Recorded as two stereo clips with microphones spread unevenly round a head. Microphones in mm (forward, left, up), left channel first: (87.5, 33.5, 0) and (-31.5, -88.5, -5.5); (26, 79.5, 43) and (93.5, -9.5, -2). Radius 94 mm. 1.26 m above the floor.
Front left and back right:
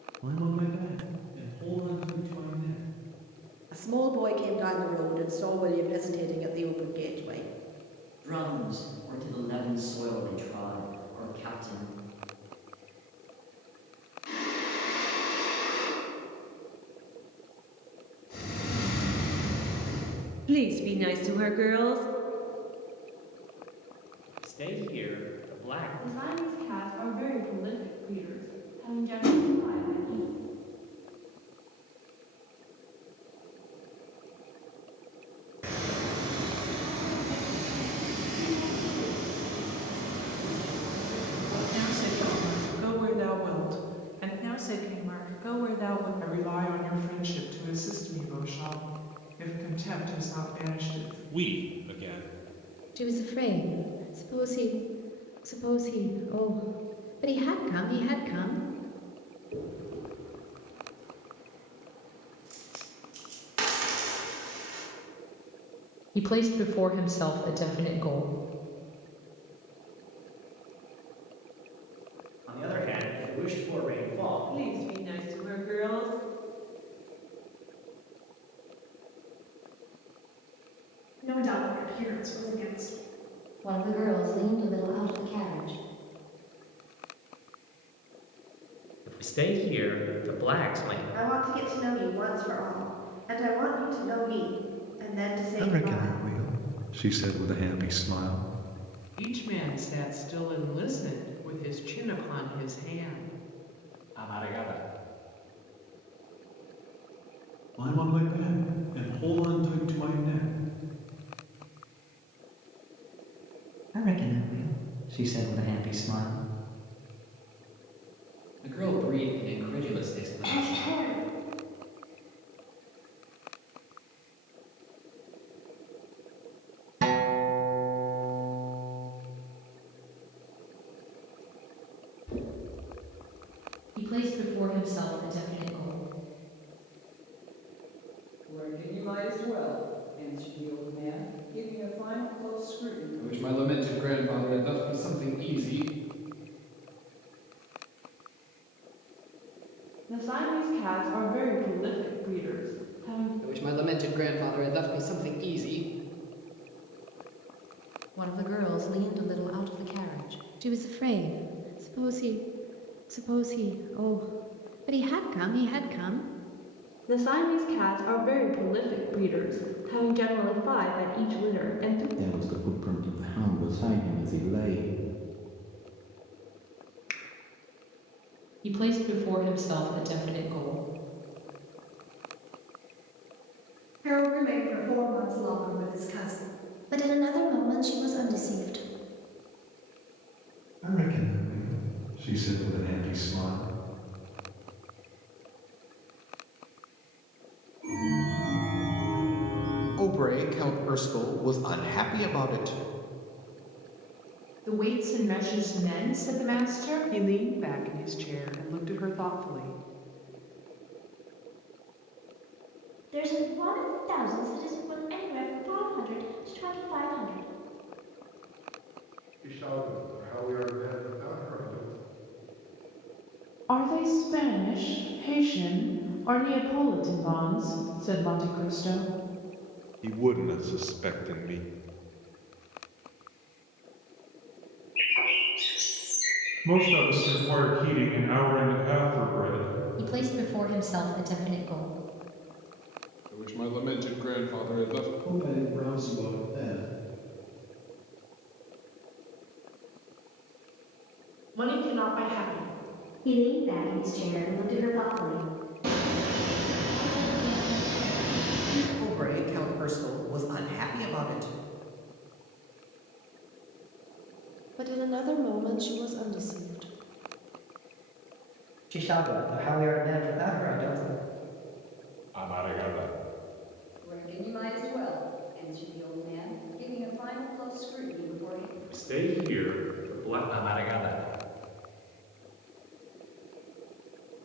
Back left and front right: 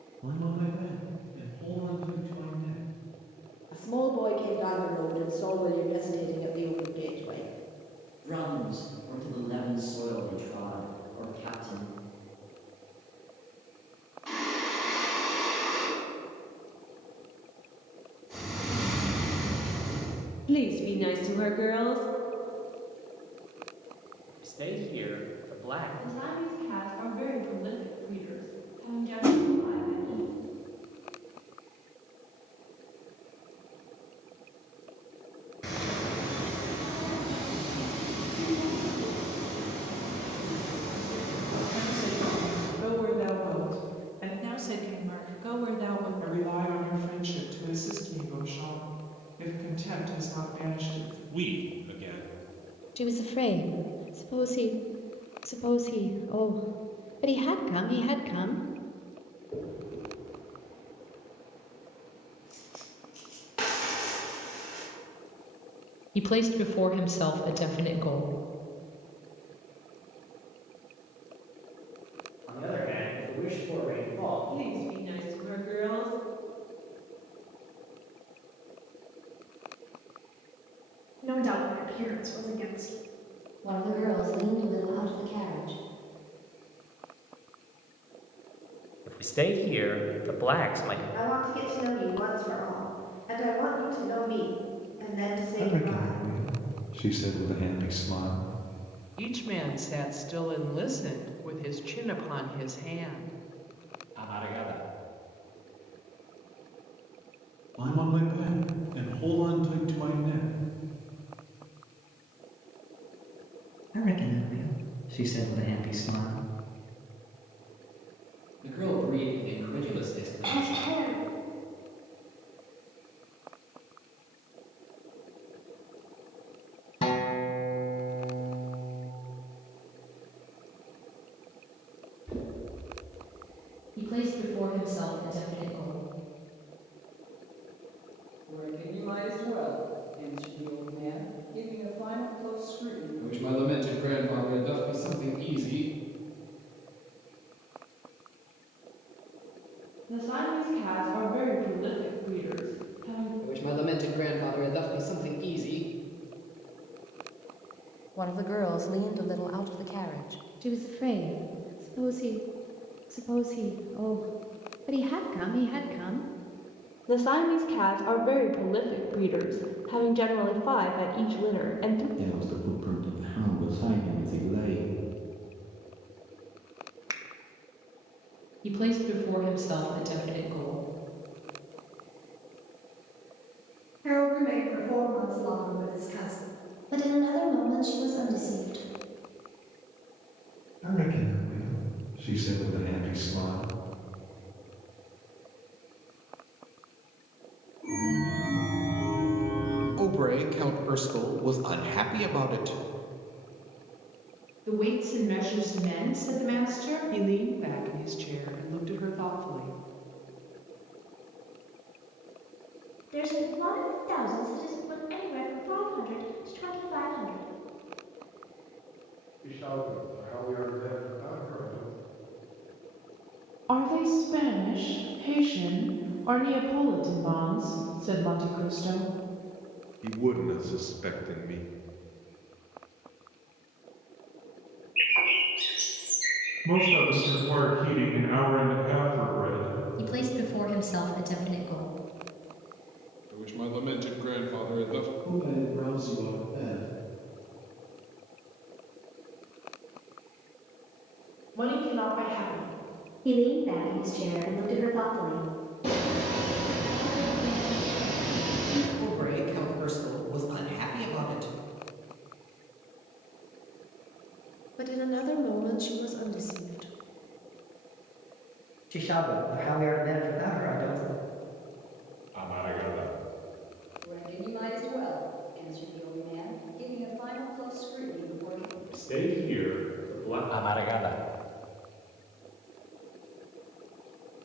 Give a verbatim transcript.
Climb on my back and hold on tight to my neck. A small boy came down the road and saw William hesitating at the open gateway. Drums, or to the leaden soil they trod, or captain. Please be nice to her, girls. Stay here, the black. The Siamese cats are very prolific breeders, having generally five at each. Go where thou wilt. I rely on your friendship to assist me, Beauchamp, if contempt has not banished it. We, again. She was afraid. Suppose he... Suppose he... Oh... But he had come, he had come. He placed before himself a definite goal. On the other hand, if you wish for rainfall, please be nice to her, girls. No doubt their appearance was against me. One of the girls leaned a little out of the carriage. If we stay here, the blacks might... I want to get to know you once for all, and I want you to know me, and then to say goodbye. I reckon I will, she said with a happy smile. Each man sat still and listened, with his chin upon his hand. Amargada. Climb on my back and hold on tight to my neck. I reckon I will, she said with a happy smile. The girl breathed an incredulous exclamation. He placed before himself a definite goal. Reckon you might as well, answered the old man, giving a final close scrutiny. I wish my lamented grandfather had left me something easy. The Siamese cats are very prolific breeders. Having... I wish my lamented grandfather had left me something easy. One of the girls leaned a little out of the carriage. She was afraid. Suppose he... Suppose he... Oh... But he had come, he had come. The Siamese cats are very prolific breeders, having generally five at each litter, and th there was the footprint of the hound beside him as he lay. He placed before himself a definite goal. Harold remained for four months longer with his cousin, but in another moment she was undeceived. I reckon I will, she said with a happy smile. Aubrey, Count Erskine, was unhappy about it. The weights and measures men, said the master. He leaned back in his chair and looked at her thoughtfully. There's one in thousands that isn't put anywhere from five hundred to twenty-five hundred. He shouted, how we are dead, not heard of. Are they Spanish, Haitian, or Neapolitan bonds? Said Monte Cristo. He wouldn't have suspected me. Most of us require heating an hour and a half for bread. He placed before himself a definite goal. I wish my lamented grandfather had left. Who let him rouse you out of bed? Money cannot buy happiness. He leaned back in his chair and looked at her thoughtfully. Aubrey, Count Erskine, was unhappy about it. But in another moment she was undeceived. She shouted, how we are dead without her, I don't know. Amargada. Reckon you might as well, answered the old man, giving a final close scrutiny before he... Stay here, the black... Amargada.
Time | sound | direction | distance
0.2 | a man speaking | 100° right | 0.5 m
3.7 | a woman speaking | 165° right | 0.8 m
8.2 | a man speaking | 120° right | 2 m
14.3 | breathing | 55° left | 1.1 m
20.5 | a woman speaking | 165° right | 0.6 m
24.3 | a man speaking | 5° right | 1.1 m
26.0 | a woman speaking | 60° right | 2.5 m
29.2 | a whoosh | 20° left | 1.7 m
35.6 | footsteps | 160° left | 1.3 m
41.7 | a woman speaking | 155° right | 1.3 m
44.4 | a woman speaking | 30° right | 1.4 m
46.2 | a woman speaking | 35° right | 1.7 m
51.3 | a man speaking | 75° right | 0.8 m
53.0 | a woman speaking | 85° left | 0.6 m
59.5 | a dropped coin | 150° right | 2 m
66.2 | a woman speaking | 120° left | 0.6 m
72.5 | a man speaking | 155° right | 1.2 m
74.5 | a woman speaking | 40° right | 2.5 m
81.2 | a woman speaking | 15° left | 2.0 m
83.6 | a woman speaking | 55° right | 1.9 m
89.1 | a man speaking | 45° left | 0.9 m
91.1 | a woman speaking | 170° right | 1.0 m
95.6 | a man speaking | 170° right | 0.6 m
99.2 | a woman speaking | 35° left | 1.0 m
104.2 | a man speaking | 20° right | 1.0 m
107.8 | a man speaking | 15° right | 1.9 m
113.9 | a man speaking | 155° left | 1.0 m
118.6 | a man speaking | 50° right | 2 m
120.4 | throat clearing | straight ahead | 1.5 m
127.0 | a guitar | 170° right | 0.6 m
132.3 | knocking | 5° right | 3 m
134.0 | a woman speaking | 125° right | 1.1 m
138.5 | a woman speaking | 30° right | 2 m
143.2 | a man speaking | 55° right | 1.6 m
150.1 | a woman speaking | 60° right | 1.3 m
153.4 | a man speaking | 175° left | 0.8 m
158.2 | a woman speaking | 55° left | 0.7 m
160.6 | a woman speaking | 125° right | 0.5 m
167.1 | a woman speaking | 80° left | 0.5 m
172.2 | a man speaking | 65° right | 0.7 m
177.1 | a finger snap | straight ahead | 0.6 m
178.6 | a woman speaking | 80° right | 1.5 m
184.0 | a woman speaking | 140° right | 2.0 m
186.9 | a woman speaking | 110° right | 1.2 m
190.8 | a man speaking | 95° right | 3 m
197.8 | a chime | 165° right | 2.5 m
200.0 | a man speaking | 20° right | 0.8 m
204.7 | a woman speaking | 60° right | 1.8 m
207.1 | a woman speaking | 40° right | 1.1 m
213.1 | a woman speaking | 165° left | 1.2 m
219.4 | a man speaking | 140° right | 2.5 m
223.7 | a woman speaking | 25° right | 0.9 m
230.0 | a man speaking | 85° right | 0.7 m
235.0 | a bird | 20° left | 2.5 m
236.7 | a man speaking | 80° right | 1.0 m
240.0 | a woman speaking | 155° left | 0.9 m
243.3 | a man speaking | 25° right | 1.1 m
245.2 | a man speaking | 45° right | 1.8 m
251.6 | a woman speaking | 160° right | 1.7 m
253.2 | a woman speaking | 30° left | 2.5 m
255.8 | footsteps | 115° right | 2 m
259.0 | a man speaking | 60° right | 1.4 m
264.8 | a woman speaking | 155° left | 0.6 m
268.9 | a man speaking | 165° left | 1.3 m
272.3 | a man speaking | 80° right | 1.2 m
274.0 | a woman speaking | 35° right | 3 m
278.8 | a man speaking | 170° right | 1.4 m
280.5 | a man speaking | 65° left | 0.8 m